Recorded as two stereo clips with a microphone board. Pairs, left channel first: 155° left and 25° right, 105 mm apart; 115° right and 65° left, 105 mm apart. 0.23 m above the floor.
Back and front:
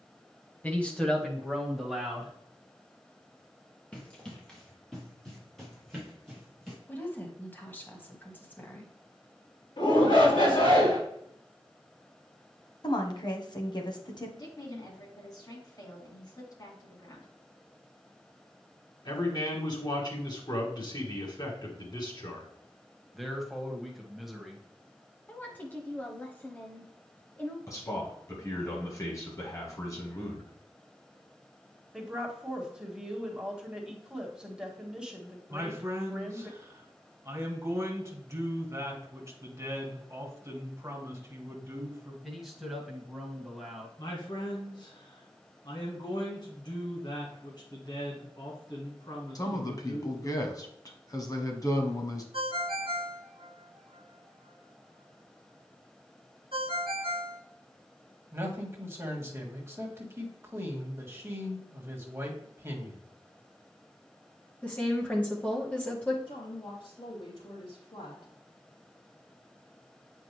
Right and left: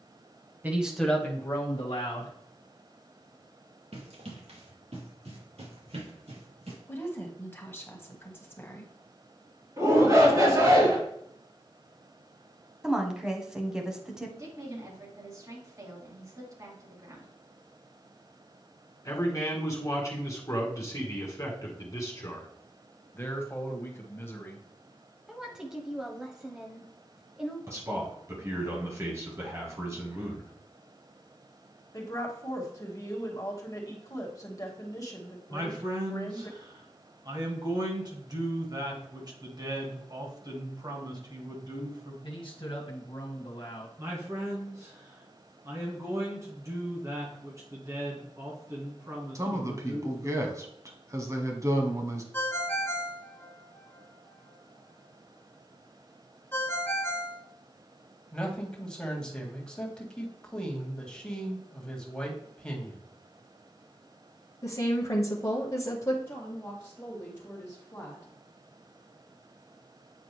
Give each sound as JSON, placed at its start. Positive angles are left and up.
{"t": 0.6, "sound": "a man speaking", "azimuth_deg": 105, "distance_m": 1.1}
{"t": 3.9, "sound": "running footsteps", "azimuth_deg": 80, "distance_m": 2.0}
{"t": 6.9, "sound": "a woman speaking", "azimuth_deg": -155, "distance_m": 1.4}
{"t": 9.8, "sound": "a shout", "azimuth_deg": 120, "distance_m": 3.5}
{"t": 12.8, "sound": "a woman speaking", "azimuth_deg": 150, "distance_m": 1.3}
{"t": 14.4, "sound": "a woman speaking", "azimuth_deg": 115, "distance_m": 2.5}
{"t": 19.1, "sound": "a man speaking", "azimuth_deg": -165, "distance_m": 2.0}
{"t": 23.1, "sound": "a man speaking", "azimuth_deg": -110, "distance_m": 1.2}
{"t": 25.3, "sound": "a woman speaking", "azimuth_deg": 140, "distance_m": 1.0}
{"t": 27.7, "sound": "a man speaking", "azimuth_deg": 115, "distance_m": 1.7}
{"t": 31.9, "sound": "a woman speaking", "azimuth_deg": -100, "distance_m": 1.6}
{"t": 35.5, "sound": "a man speaking", "azimuth_deg": 35, "distance_m": 2.0}
{"t": 42.2, "sound": "a man speaking", "azimuth_deg": -110, "distance_m": 1.7}
{"t": 44.0, "sound": "a man speaking", "azimuth_deg": 120, "distance_m": 2.0}
{"t": 49.4, "sound": "a man speaking", "azimuth_deg": 115, "distance_m": 1.4}
{"t": 52.3, "sound": "a ringtone", "azimuth_deg": -45, "distance_m": 1.1}
{"t": 58.3, "sound": "a man speaking", "azimuth_deg": -40, "distance_m": 1.5}
{"t": 64.6, "sound": "a woman speaking", "azimuth_deg": -135, "distance_m": 1.1}
{"t": 66.3, "sound": "a woman speaking", "azimuth_deg": -175, "distance_m": 3.0}